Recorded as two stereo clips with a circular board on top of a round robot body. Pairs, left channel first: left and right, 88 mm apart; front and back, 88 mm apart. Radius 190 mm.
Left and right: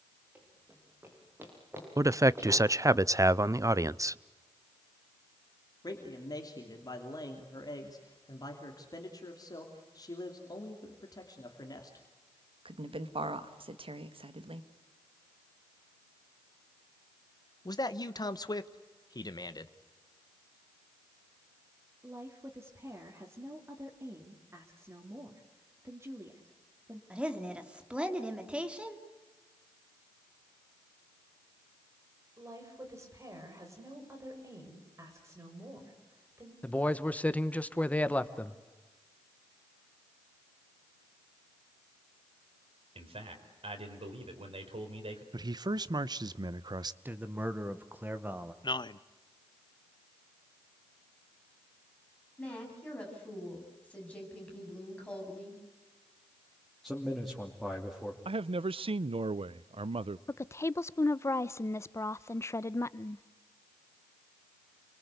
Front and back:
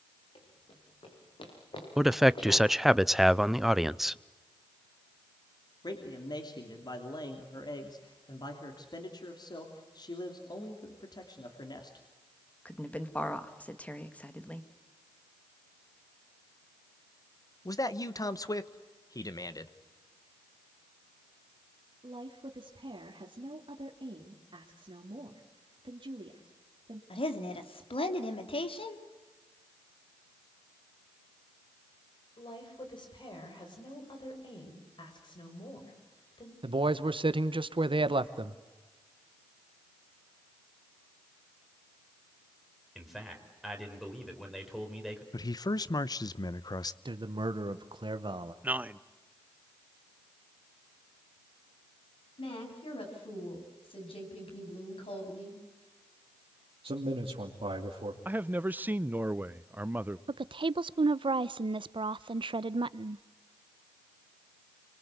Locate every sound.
0.3 s running footsteps: 20° right, 7.5 m; by 2.7 s 30° right, 8.5 m
2.0 s a man speaking: 95° right, 0.8 m
5.8 s a man speaking: 40° left, 3 m
12.7 s a woman speaking: 75° right, 1.9 m
17.6 s a man speaking: 45° left, 1.5 m
22.0 s a woman speaking: 150° right, 2.5 m
27.1 s a woman speaking: 10° right, 2.5 m
32.4 s a woman speaking: 30° right, 7.5 m
36.6 s a man speaking: 165° left, 1.3 m
43.0 s a man speaking: 90° right, 4.5 m
45.3 s a man speaking: 45° right, 0.7 m
47.0 s a man speaking: 160° right, 1.4 m
48.6 s a man speaking: 110° left, 1.0 m
52.4 s a woman speaking: 15° left, 8.5 m
56.8 s a man speaking: 175° left, 2.5 m
58.2 s a man speaking: 110° right, 0.6 m
60.3 s a woman speaking: 150° left, 0.6 m